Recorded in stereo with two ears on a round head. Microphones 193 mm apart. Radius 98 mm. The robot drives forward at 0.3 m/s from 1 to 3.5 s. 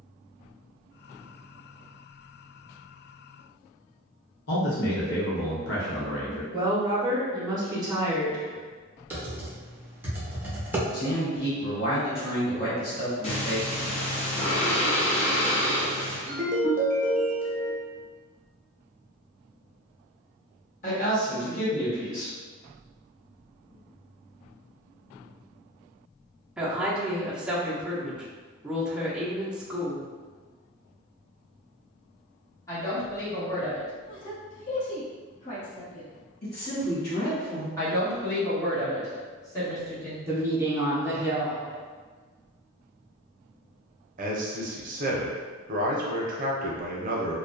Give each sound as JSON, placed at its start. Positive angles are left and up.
{"t": 4.5, "sound": "a man speaking", "side_deg": 55, "distance_m": 0.9}
{"t": 6.5, "sound": "a woman speaking", "side_deg": -20, "distance_m": 0.8}
{"t": 9.1, "sound": "typing on a keyboard", "side_deg": -10, "distance_m": 0.9}
{"t": 10.9, "sound": "a man speaking", "side_deg": 50, "distance_m": 1.4}
{"t": 13.2, "sound": "breathing", "side_deg": 30, "distance_m": 0.7}
{"t": 16.3, "sound": "a ringtone", "side_deg": -40, "distance_m": 0.7}
{"t": 20.8, "sound": "a man speaking", "side_deg": 40, "distance_m": 1.4}
{"t": 26.6, "sound": "a woman speaking", "side_deg": -5, "distance_m": 0.6}
{"t": 32.7, "sound": "a woman speaking", "side_deg": 20, "distance_m": 1.3}
{"t": 34.1, "sound": "a woman speaking", "side_deg": 40, "distance_m": 0.8}
{"t": 36.4, "sound": "a woman speaking", "side_deg": 50, "distance_m": 1.4}
{"t": 37.8, "sound": "a woman speaking", "side_deg": 15, "distance_m": 1.3}
{"t": 40.3, "sound": "a woman speaking", "side_deg": -15, "distance_m": 0.6}
{"t": 44.2, "sound": "a man speaking", "side_deg": -40, "distance_m": 0.5}